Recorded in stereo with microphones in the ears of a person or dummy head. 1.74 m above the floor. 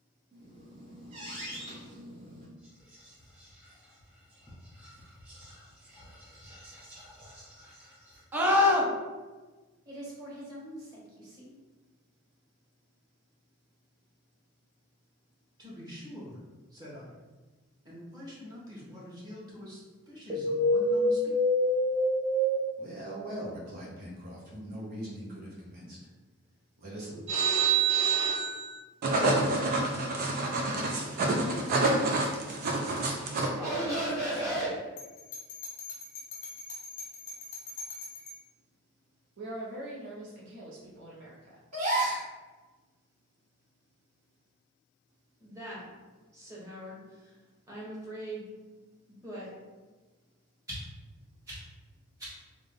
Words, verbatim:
It is for his own sake, you see. To be sure, said I. And why should not these waters yield to us fishes of unknown speed? Well, well, replied Pencroft, whom no reasoning could have convinced. Let us leave. We are a very nervous and careless people in America. That, said Howard, I'm afraid, but...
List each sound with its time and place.
0.3 s a squeak: 35° right (ahead or behind), 1.2 m
2.6 s whispering: 5° right (ahead or behind), 1.5 m
8.3 s a scream: 15° right (ahead or behind), 0.6 m
9.8 s a woman speaking: 25° right (ahead or behind), 1.8 m
15.6 s a man speaking: 25° right (ahead or behind), 1.4 m
20.3 s an alarm: 20° right (ahead or behind), 0.5 m
22.8 s a man speaking: 50° right (ahead or behind), 1.1 m
27.3 s a phone ringing: 45° right (ahead or behind), 1.6 m
29.0 s writing: 55° right (ahead or behind), 0.6 m
33.6 s a shout: 20° right (ahead or behind), 1.6 m
35.0 s a bell: 45° left (ahead or behind), 1.2 m
39.4 s a woman speaking: 70° right (ahead or behind), 1.0 m
41.7 s a gasp: 40° right (ahead or behind), 1.8 m
45.4 s a woman speaking: 20° right (ahead or behind), 1.3 m
50.7 s a whoosh: 25° right (ahead or behind), 1.3 m